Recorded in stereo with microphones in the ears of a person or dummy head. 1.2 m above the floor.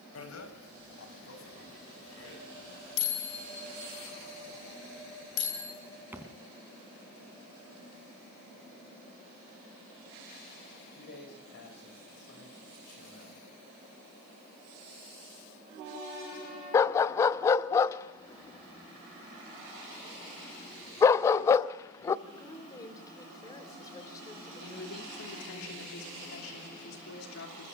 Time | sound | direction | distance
0.1 | a bicycle bell | 85° left | 4.5 m
6.1 | a thud | 10° right (ahead or behind) | 3.5 m
10.9 | a man speaking | 60° left (ahead or behind) | 5.5 m
16.7 | a dog barking | 15° left (ahead or behind) | 0.6 m
22.3 | a woman speaking | 25° left (ahead or behind) | 4.5 m
24.6 | a woman speaking | 85° left | 3 m